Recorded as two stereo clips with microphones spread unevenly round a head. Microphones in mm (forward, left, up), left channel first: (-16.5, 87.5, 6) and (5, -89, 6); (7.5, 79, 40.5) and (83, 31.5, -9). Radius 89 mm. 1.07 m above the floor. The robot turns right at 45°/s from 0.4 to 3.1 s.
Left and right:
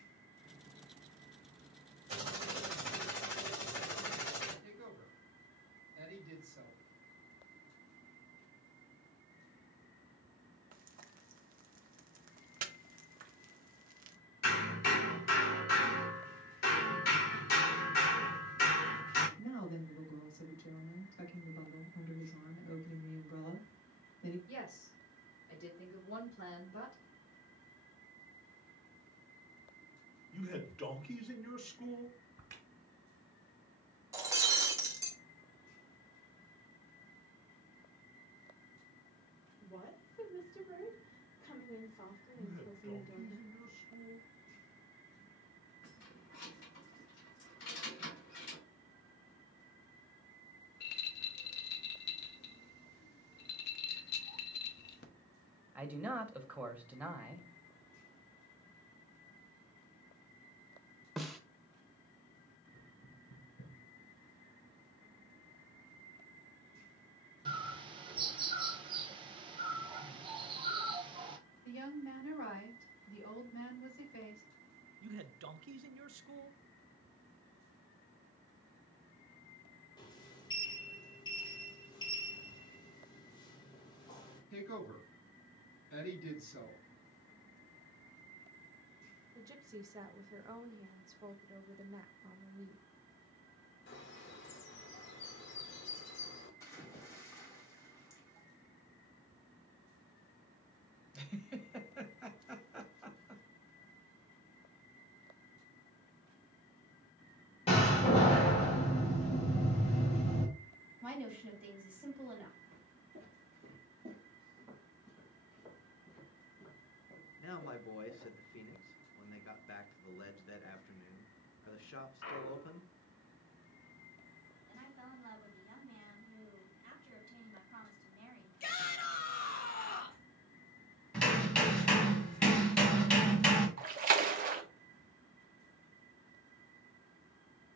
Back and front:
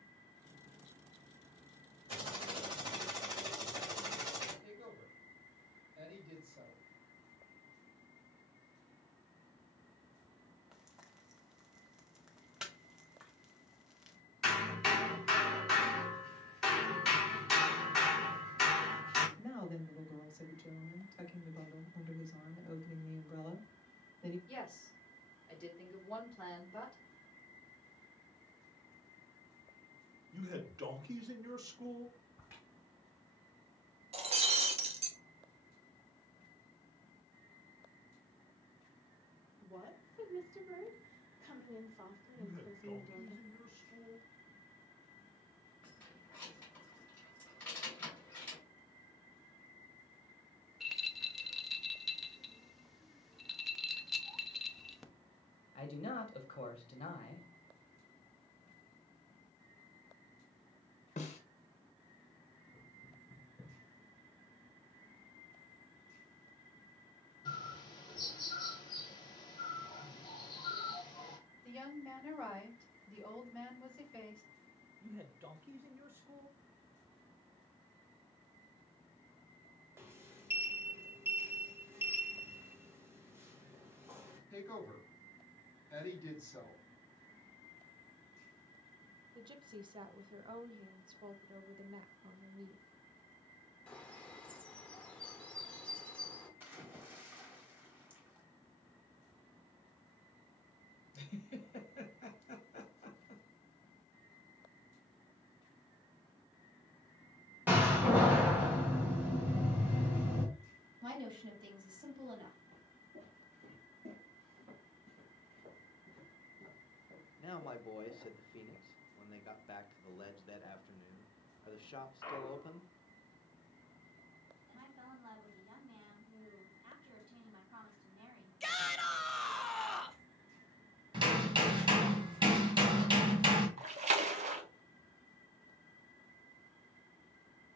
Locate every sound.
2.1 s typing on a keyboard: 25° right, 2.5 m; by 4.5 s 20° left, 2.5 m
4.6 s a woman speaking: 50° right, 2 m
10.7 s frying: 80° right, 0.6 m
14.4 s hammering: 55° left, 3 m
19.4 s a woman speaking: 70° left, 3.5 m
24.5 s a woman speaking: 65° left, 3 m
30.3 s a man speaking: 10° left, 1.8 m
32.4 s a crack: 130° right, 1.5 m
34.1 s breaking glass: 10° right, 0.9 m
39.6 s a woman speaking: 25° left, 2.5 m
42.4 s a man speaking: 75° left, 2 m
45.8 s keys jangling: 75° left, 3 m
50.8 s a rattle: 65° left, 0.7 m
55.8 s a man speaking: 160° right, 1.0 m
61.2 s a snare drum: 175° right, 0.7 m
62.7 s knocking: 70° left, 4 m
67.5 s a bird: 140° right, 0.6 m
71.6 s a woman speaking: 65° left, 4 m
75.0 s a man speaking: 100° right, 0.5 m
80.0 s a sliding door: 30° left, 1.4 m
84.5 s a woman speaking: 75° left, 3 m
89.3 s a woman speaking: 10° right, 0.7 m
93.9 s a bird: 90° left, 1.1 m
96.6 s a splash: 25° left, 1.9 m
101.1 s a giggle: 170° right, 0.9 m
107.7 s a door slam: 35° left, 2 m
111.0 s a woman speaking: straight ahead, 2.5 m
112.7 s footsteps: 40° right, 2.5 m; by 118.3 s 40° left, 2.5 m
117.4 s a man speaking: 100° left, 0.8 m
122.2 s a clunk: 110° left, 1.0 m
124.7 s a woman speaking: 40° right, 2.5 m
128.6 s a shout: 55° left, 0.8 m
131.1 s hammering: 15° left, 1.6 m
133.8 s a splash: 45° right, 0.8 m